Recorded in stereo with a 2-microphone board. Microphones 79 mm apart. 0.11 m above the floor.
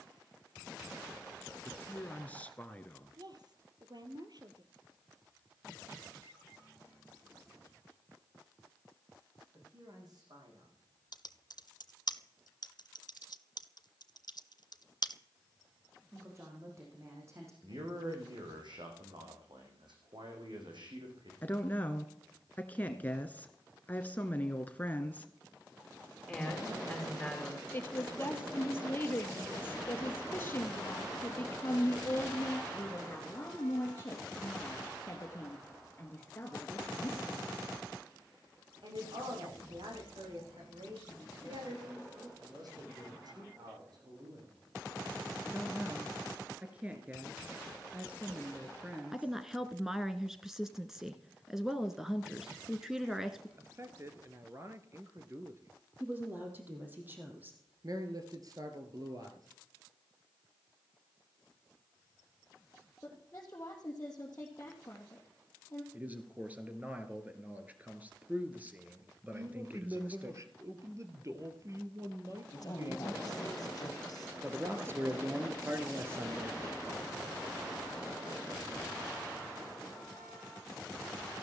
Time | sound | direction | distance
1.6 | a man speaking | 20° left (ahead or behind) | 1.2 m
3.2 | a woman speaking | 60° right (ahead or behind) | 2 m
9.5 | a man speaking | 55° right (ahead or behind) | 8.5 m
11.1 | typing on a keyboard | 55° left (ahead or behind) | 0.6 m
16.1 | a woman speaking | 35° right (ahead or behind) | 5 m
17.6 | a man speaking | 70° right (ahead or behind) | 5.5 m
21.4 | a woman speaking | 20° left (ahead or behind) | 1.2 m
26.3 | a woman speaking | centre (ahead or behind) | 6.5 m
27.7 | a woman speaking | 25° left (ahead or behind) | 2.5 m
32.7 | a woman speaking | 30° left (ahead or behind) | 2 m
38.8 | a woman speaking | 80° right | 7.5 m
42.4 | a man speaking | 60° right (ahead or behind) | 6 m
45.5 | a woman speaking | 20° right (ahead or behind) | 1.6 m
49.1 | a woman speaking | 5° right (ahead or behind) | 1.1 m
53.6 | a man speaking | 35° right (ahead or behind) | 1.5 m
56.0 | a woman speaking | 25° right (ahead or behind) | 3.5 m
57.8 | a man speaking | 50° right (ahead or behind) | 2.0 m
63.0 | a woman speaking | 25° left (ahead or behind) | 2.5 m
65.9 | a man speaking | 20° right (ahead or behind) | 2 m
69.3 | a man speaking | 40° right (ahead or behind) | 1.9 m
72.5 | a woman speaking | 45° left (ahead or behind) | 2.5 m
74.4 | a man speaking | 30° right (ahead or behind) | 1.5 m